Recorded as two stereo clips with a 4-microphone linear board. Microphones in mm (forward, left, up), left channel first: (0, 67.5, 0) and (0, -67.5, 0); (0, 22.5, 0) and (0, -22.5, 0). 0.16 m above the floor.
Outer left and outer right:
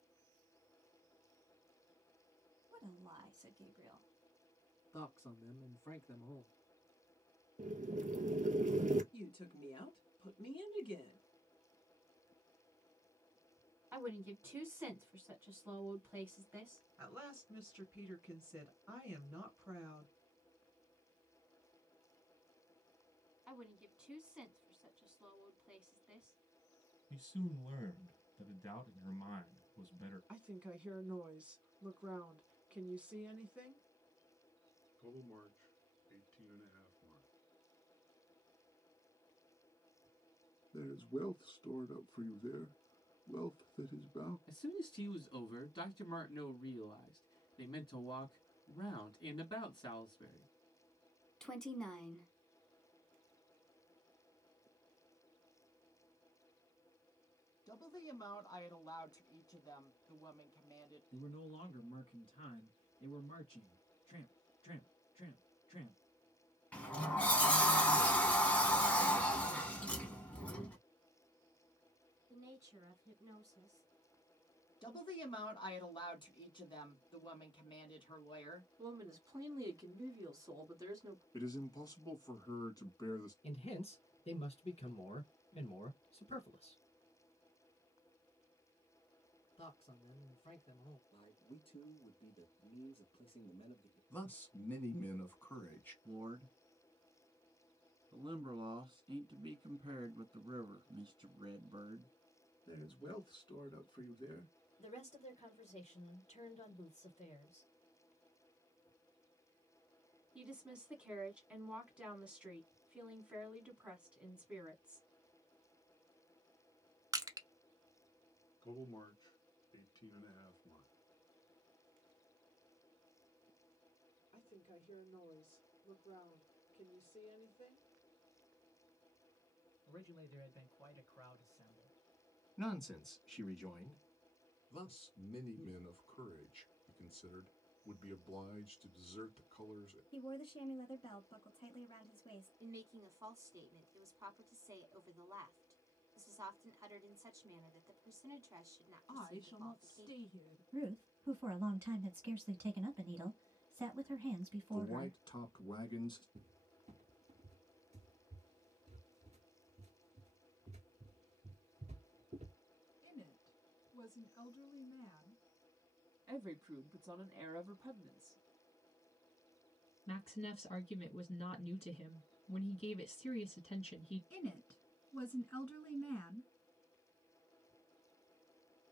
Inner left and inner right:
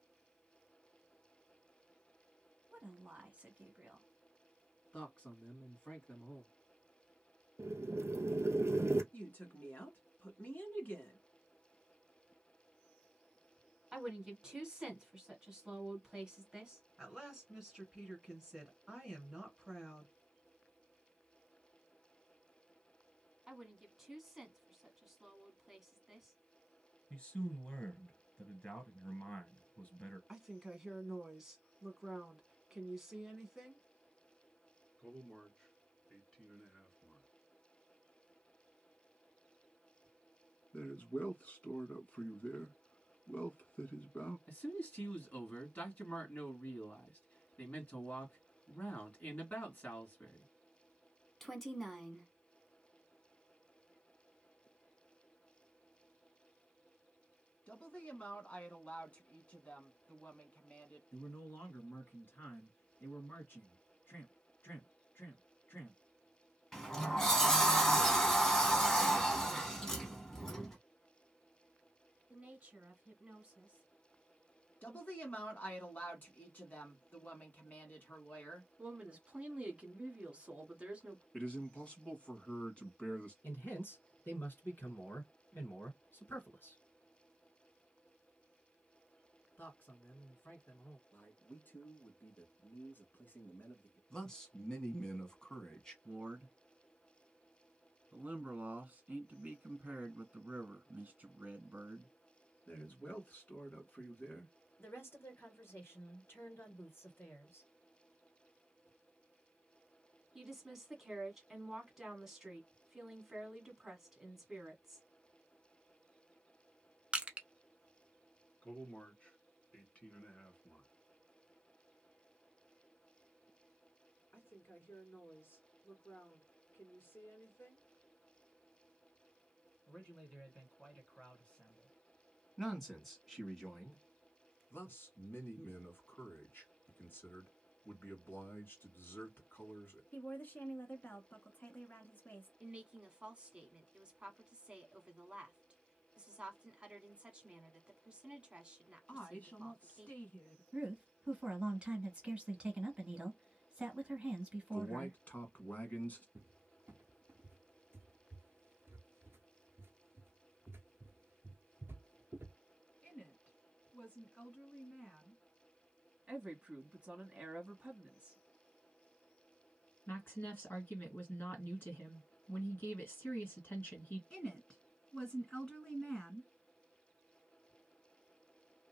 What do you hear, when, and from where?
2.7 s a woman speaking: 30° right (ahead or behind), 1.4 m
4.9 s a man speaking: 20° left (ahead or behind), 1.7 m
7.6 s boiling: 75° right (ahead or behind), 0.6 m
9.1 s a woman speaking: 40° left (ahead or behind), 1.6 m
13.9 s a woman speaking: 15° right (ahead or behind), 1.7 m
17.0 s a woman speaking: 10° right (ahead or behind), 1.7 m
23.5 s a woman speaking: 5° right (ahead or behind), 1.2 m
27.1 s a man speaking: 25° left (ahead or behind), 2.0 m
30.3 s a woman speaking: 10° right (ahead or behind), 1.1 m
35.0 s a man speaking: 15° left (ahead or behind), 2 m
40.7 s a man speaking: 35° left (ahead or behind), 1.3 m
44.5 s a man speaking: 35° left (ahead or behind), 2 m
51.4 s a woman speaking: 5° left (ahead or behind), 1.2 m
57.7 s a woman speaking: 30° left (ahead or behind), 1.2 m
61.1 s a man speaking: 40° left (ahead or behind), 2.0 m
66.7 s a sliding door: 10° left (ahead or behind), 0.9 m
72.3 s a woman speaking: 20° right (ahead or behind), 1.6 m
74.8 s a woman speaking: 35° left (ahead or behind), 1.9 m
78.8 s a woman speaking: 25° right (ahead or behind), 1.3 m
81.3 s a man speaking: 25° left (ahead or behind), 1.4 m
83.4 s a man speaking: 50° left (ahead or behind), 2 m
89.6 s a man speaking: 45° left (ahead or behind), 2.5 m
91.1 s a man speaking: 45° left (ahead or behind), 1.4 m
94.1 s a man speaking: 15° left (ahead or behind), 1.2 m
96.0 s a man speaking: 35° right (ahead or behind), 1.9 m
102.7 s a man speaking: 35° left (ahead or behind), 1.8 m
104.8 s a woman speaking: 55° left (ahead or behind), 1.9 m
110.3 s a woman speaking: 10° right (ahead or behind), 1.5 m
117.1 s crushing: 25° right (ahead or behind), 0.7 m
118.6 s a man speaking: 30° left (ahead or behind), 1.5 m
124.3 s a woman speaking: 50° left (ahead or behind), 1.9 m
129.9 s a man speaking: 25° left (ahead or behind), 1.7 m
132.6 s a man speaking: centre (ahead or behind), 1.8 m
134.7 s a man speaking: 45° left (ahead or behind), 2.5 m
140.1 s a woman speaking: 35° left (ahead or behind), 1.4 m
142.6 s a woman speaking: 25° right (ahead or behind), 1.3 m
149.1 s a woman speaking: 30° left (ahead or behind), 1.8 m
150.7 s a woman speaking: 20° right (ahead or behind), 1.4 m
154.7 s a man speaking: 35° left (ahead or behind), 1.2 m
156.3 s a cupboard door: 60° right (ahead or behind), 0.8 m
163.0 s a woman speaking: 25° left (ahead or behind), 2.0 m
166.3 s a woman speaking: 15° right (ahead or behind), 1.7 m
170.1 s a woman speaking: 50° left (ahead or behind), 2.5 m
174.3 s a woman speaking: 20° left (ahead or behind), 2.5 m